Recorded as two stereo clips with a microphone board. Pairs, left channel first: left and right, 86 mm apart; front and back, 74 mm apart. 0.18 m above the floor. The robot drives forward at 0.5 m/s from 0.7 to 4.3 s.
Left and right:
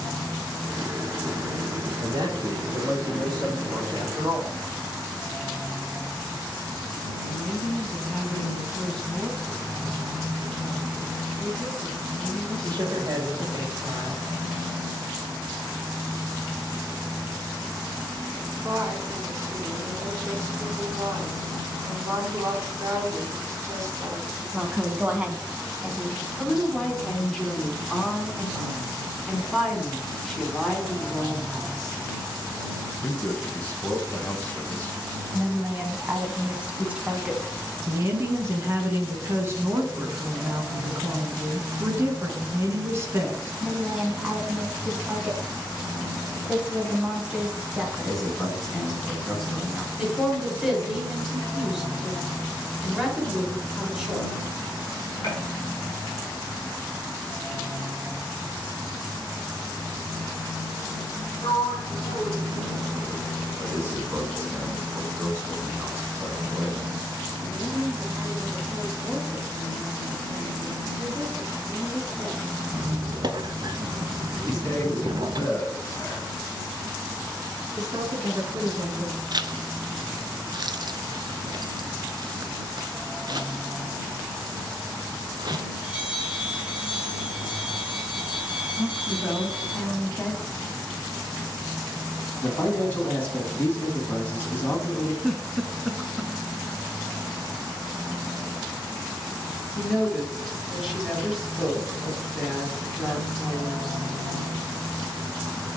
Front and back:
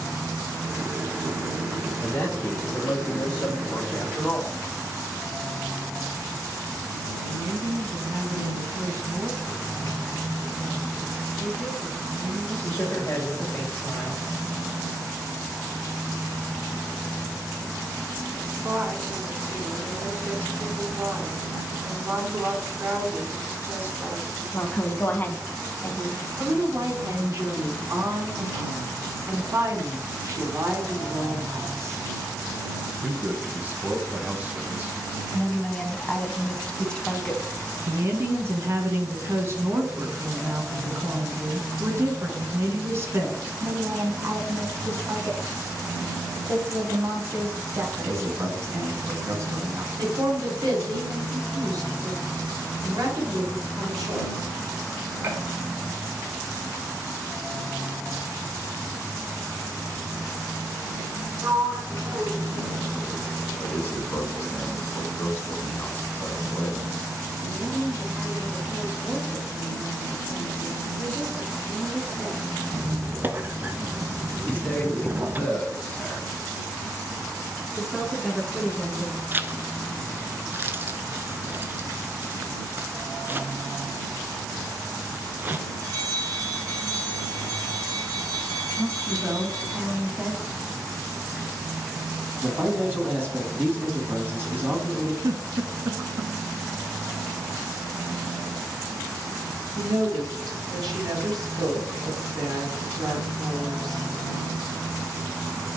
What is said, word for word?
And that's because I'd like to know something for you after all. Maybe you can have it in the first book. You shook her head with a fake smile. Why, well, Cody, go ahead. A little white hen journeyed on and on, and finally she arrived at his own house. Too good to be spoiled by house servants. Neverland inhabitants its target. The Indians inhabiting the coast northward from the mouth of the Columbia were different in many respects. Neverland inhabitants its target. This was the monsters, definitely books, and the girls going out. They formed a busy and confused group, and rapidly become short. What is it about this family called the Girl Storming House? By the way. The Indians inhabiting the coast northward from the mouth of the Columbia were different in many respects. These days, uh, the Celtic never could have been good. Well, Alan said. The financial aspect of these enterprises is often only... He noticed that she never spoke of sad, dark hours.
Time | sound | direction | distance
2.0 | a man speaking | 60° right | 4 m
7.3 | a woman speaking | 170° left | 1.5 m
12.6 | a man speaking | 55° right | 3 m
18.6 | a woman speaking | 130° right | 2.5 m
24.5 | a woman speaking | 35° right | 1.4 m
26.4 | a woman speaking | 170° left | 2.5 m
33.0 | a man speaking | 135° left | 1.1 m
35.3 | a woman speaking | 50° right | 1.0 m
37.9 | a woman speaking | 140° right | 1.6 m
43.6 | a woman speaking | 160° right | 1.3 m
48.0 | a man speaking | straight behind | 1.8 m
50.0 | a man speaking | 175° right | 3.5 m
55.2 | a gunshot | 130° left | 4 m
61.4 | a sliding door | 130° left | 4 m
63.6 | a man speaking | 50° right | 2.0 m
67.4 | a woman speaking | 120° right | 2.0 m
72.7 | a squeak | 120° right | 0.6 m
74.5 | a man speaking | 60° left | 1.7 m
77.8 | a woman speaking | 100° right | 1.8 m
79.3 | a zipper | 120° right | 0.6 m
85.8 | a bell | 165° right | 2.5 m
88.8 | a woman speaking | 135° left | 1.8 m
92.4 | a man speaking | 140° left | 1.7 m
95.2 | a giggle | straight behind | 0.8 m
99.8 | a woman speaking | 175° left | 4 m